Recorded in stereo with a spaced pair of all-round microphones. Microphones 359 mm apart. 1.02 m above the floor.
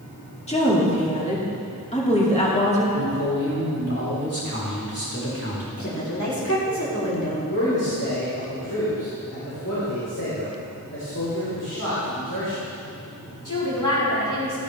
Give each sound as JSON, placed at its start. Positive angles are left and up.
{"t": 0.5, "sound": "a woman speaking", "side_deg": 20, "distance_m": 2.0}
{"t": 3.0, "sound": "a man speaking", "side_deg": 40, "distance_m": 3.5}
{"t": 5.8, "sound": "a woman speaking", "side_deg": 50, "distance_m": 3.0}
{"t": 7.5, "sound": "a man speaking", "side_deg": 60, "distance_m": 3.0}
{"t": 13.4, "sound": "a woman speaking", "side_deg": 60, "distance_m": 4.5}